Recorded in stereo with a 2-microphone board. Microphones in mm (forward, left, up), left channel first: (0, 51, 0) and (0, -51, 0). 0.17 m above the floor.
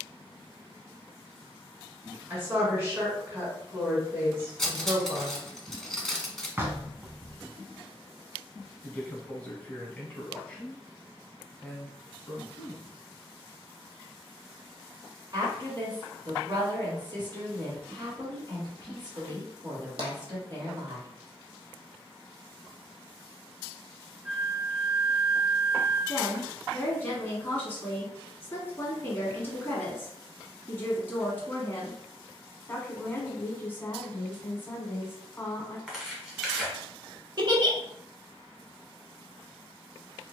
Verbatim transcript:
I saw her sharp-cut, florid face in profile. The composer fear an interruption and from After this, the brother and sister lived happily and peacefully for the rest of their lives. Jen, very gently and cautiously, slipped one finger into the crevice. He drew the door toward him. Doctor Grandy do Saturdays and Sundays odd.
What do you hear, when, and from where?
2.3 s a woman speaking: 20° right (ahead or behind), 1.8 m
4.6 s cutlery clinking: 5° left (ahead or behind), 0.8 m
6.6 s knocking: 25° right (ahead or behind), 0.8 m
8.8 s a man speaking: 10° left (ahead or behind), 1.2 m
15.3 s a woman speaking: 45° right (ahead or behind), 1.6 m
20.0 s tapping: 65° right (ahead or behind), 0.9 m
24.2 s a flute: 15° right (ahead or behind), 1.0 m
26.1 s a woman speaking: 20° left (ahead or behind), 1.6 m
32.7 s a woman speaking: 20° left (ahead or behind), 1.1 m
35.9 s tearing paper: 5° right (ahead or behind), 1.5 m
37.4 s a giggle: 50° right (ahead or behind), 0.7 m